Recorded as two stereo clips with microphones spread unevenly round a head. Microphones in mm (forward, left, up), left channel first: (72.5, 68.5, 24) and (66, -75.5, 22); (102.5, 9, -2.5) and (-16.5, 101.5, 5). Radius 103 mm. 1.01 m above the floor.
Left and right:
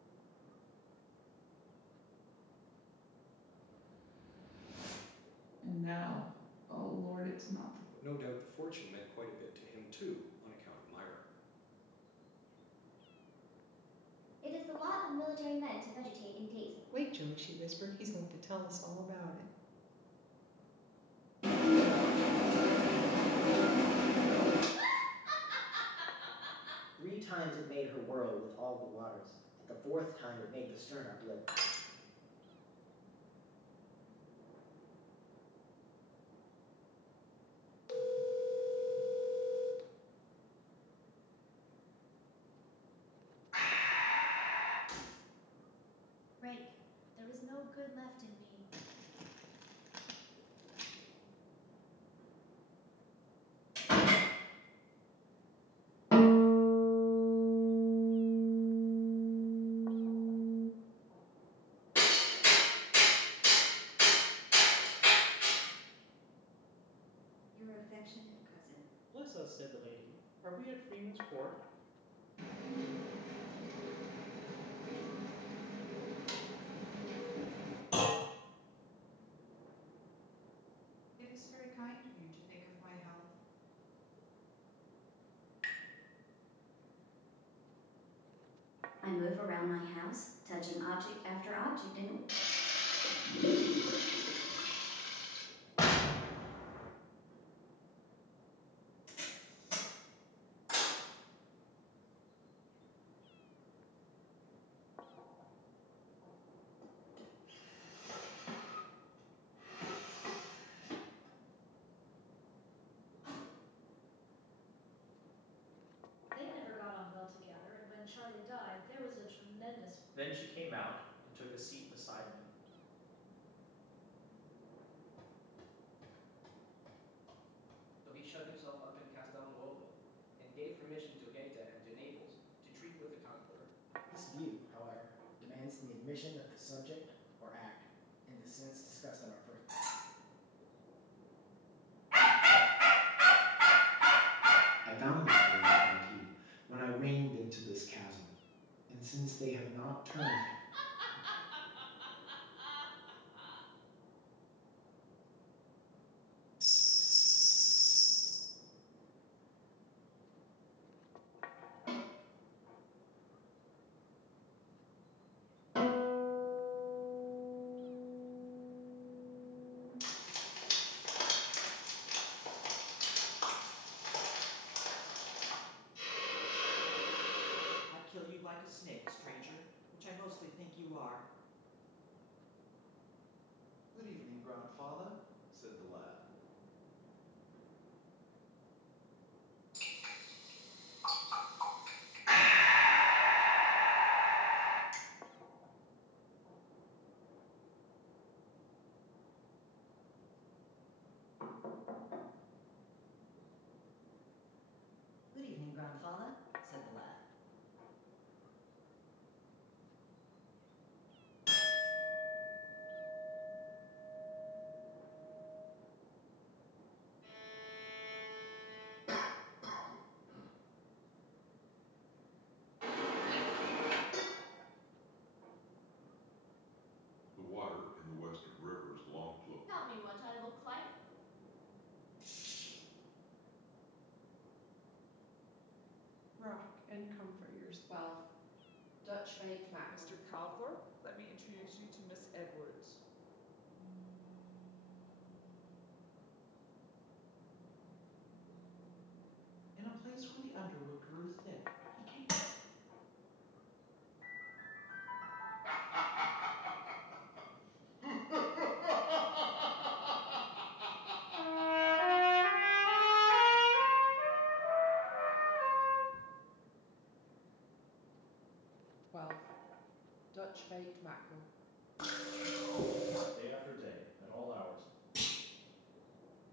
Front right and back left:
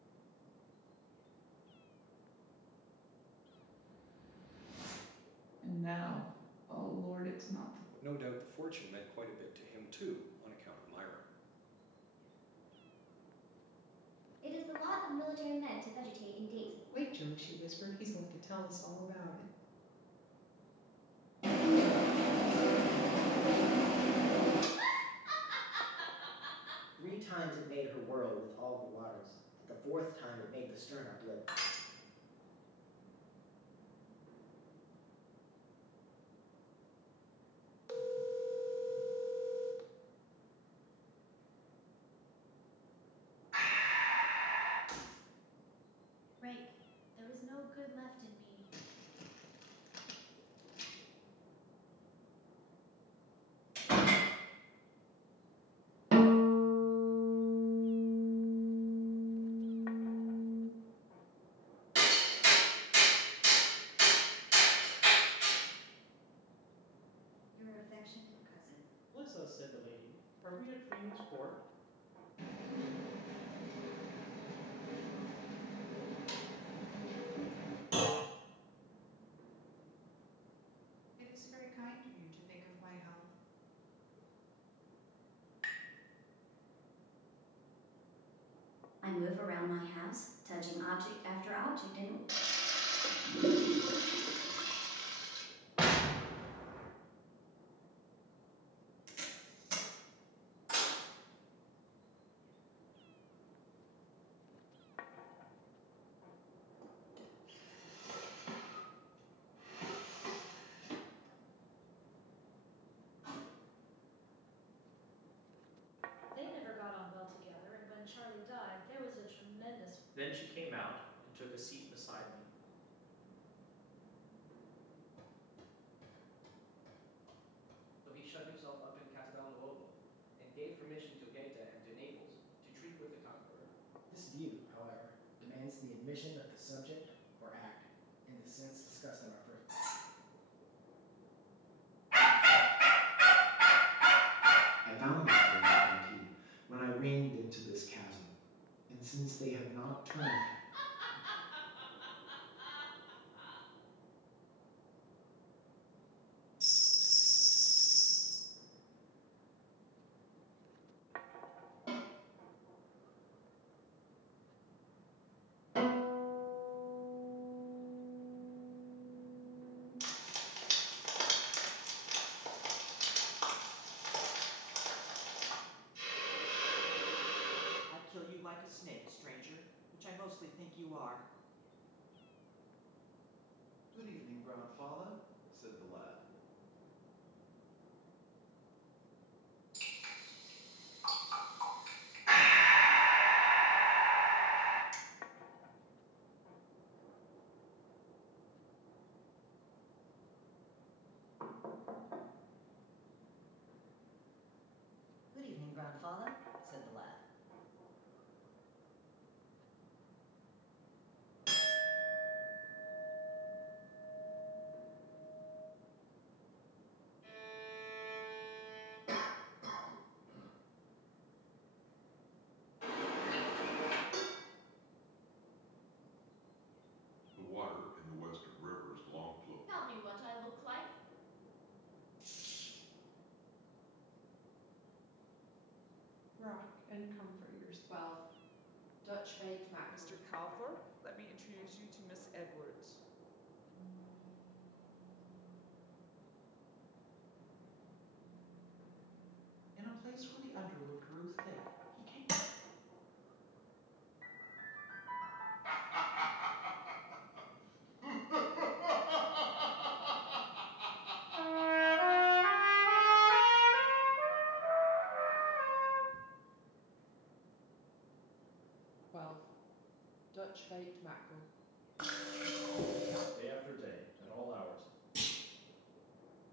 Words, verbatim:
And now, oh Lord, it's not the No doubt the fortune meant quite a bit to him too, on account of Myra. It is the lot of military men to vegetate in days. Wait, Joe, she whispered. He's going to tell us all about it. Three times it made her whirl with all the waters. At the fourth time it made the stern uplift. Rake, there is no good left in me. Your affectionate cousin. Bless us, said the lady. Are we at Freeman's Court? It is very kind of you to think of my health. I move around my house, touching object after object in... They never got on well together, and when Charlie died, there was a tremendous... Then she came out and took a seat beside me. So he shut himself up in Castel Nuovo and gave permission to Gaeta and to Naples to treat with the conqueror. This view, however, demands the admission of the subject or act in the sense discussed on our first... I found this very appointee when I reined into this chasm, and since they have not turned... I'd kill you like a snake, stranger, which I mostly think you are. Good evening, grandfather, said the lad. Good evening, grandfather, said the lad. The water in the western rivers long flowed. Tell me what I look like. Rock and comfort yourself. Dutch baked macaroni. Mister Calthorpe, let me introduce you to Miss Edwards. In a place where the underwood grew thick, he came to... twelve. Dutch baked mackerel. Day after day, at all hours.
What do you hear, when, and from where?
3.5 s a whoosh: 145° right, 1.5 m
5.6 s a woman speaking: 135° right, 1.2 m
7.9 s a man speaking: 110° left, 0.7 m
14.4 s a woman speaking: 170° right, 0.9 m
16.9 s a woman speaking: 65° right, 0.7 m
21.4 s dishes clattering: 145° right, 1.3 m
24.7 s a giggle: 135° right, 1.3 m
27.0 s a man speaking: 170° left, 1.6 m
31.5 s crushing: 65° right, 0.7 m
37.9 s a phone ringing: 65° left, 0.5 m
43.5 s breathing: 165° left, 1.7 m
44.9 s keys jangling: 130° left, 1.0 m
46.4 s a woman speaking: 35° left, 0.8 m
48.7 s crumpling: 20° right, 0.6 m
53.8 s a door slam: 170° right, 1.9 m
56.1 s a guitar: 150° left, 0.9 m
62.0 s hammering: 165° left, 1.5 m
67.5 s a woman speaking: 170° left, 1.6 m
69.1 s a man speaking: 80° right, 0.7 m
72.4 s dishes clattering: 95° right, 0.8 m
77.9 s a clunk: 175° left, 1.0 m
81.2 s a woman speaking: 155° left, 1.3 m
85.6 s tapping: 75° left, 1.1 m
89.0 s a woman speaking: 160° left, 1.4 m
92.3 s a toilet flushing: 75° left, 0.8 m
95.8 s an explosion: 55° left, 0.9 m
99.1 s tape being pulled: 150° left, 0.6 m
100.7 s dishes clattering: 165° right, 1.7 m
106.8 s a drawer: 160° left, 1.0 m
113.2 s a thud: 160° left, 1.9 m
116.3 s a woman speaking: 155° left, 1.9 m
120.1 s a man speaking: 175° right, 1.7 m
125.2 s footsteps: 170° left, 1.3 m; by 127.8 s straight behind, 2.5 m
128.1 s a man speaking: 165° right, 2.0 m
134.1 s a man speaking: 160° left, 0.7 m
139.7 s a squeak: 85° right, 0.7 m
142.1 s a dog barking: 155° right, 1.6 m
144.8 s a man speaking: 135° right, 1.4 m
150.2 s a giggle: 90° right, 0.8 m
156.6 s a bell: 170° left, 1.3 m
161.9 s a snare drum: 155° right, 1.6 m
165.8 s a guitar: 160° right, 2.0 m
170.0 s frying: 110° left, 0.9 m
175.9 s a hiss: 145° left, 1.3 m
177.9 s a man speaking: 55° left, 0.9 m
183.9 s a man speaking: 160° right, 1.2 m
189.7 s dripping: 175° left, 2.0 m
192.3 s breathing: 160° right, 1.3 m
194.9 s a finger snap: 125° left, 0.9 m
201.4 s knocking: 80° left, 0.8 m
205.3 s a man speaking: 85° left, 1.1 m
211.5 s a clink: 120° left, 1.1 m
217.2 s a violin: 140° right, 1.1 m
219.1 s a cough: 155° right, 1.6 m
222.8 s a bird: 85° right, 0.5 m
224.1 s dishes clattering: 135° left, 0.9 m
227.4 s a man speaking: 155° left, 1.1 m
229.7 s a woman speaking: 140° left, 0.8 m
232.2 s a dropped coin: 165° left, 1.7 m
236.4 s a woman speaking: 145° right, 0.5 m
237.9 s a woman speaking: 155° left, 1.7 m
239.9 s a woman speaking: 45° left, 0.5 m
243.7 s a pop: 155° left, 1.3 m
249.8 s a woman speaking: 145° left, 1.2 m
252.3 s tapping: straight behind, 1.3 m
254.2 s a piano: 140° left, 1.0 m
255.6 s laughter: 170° left, 1.8 m
261.4 s a trumpet: 80° left, 1.1 m
266.1 s ticking: 120° left, 0.6 m
269.1 s a woman speaking: 25° left, 0.5 m
272.0 s chewing: 75° left, 0.9 m
273.4 s a man speaking: 135° right, 1.0 m
275.1 s a clunk: 160° right, 1.3 m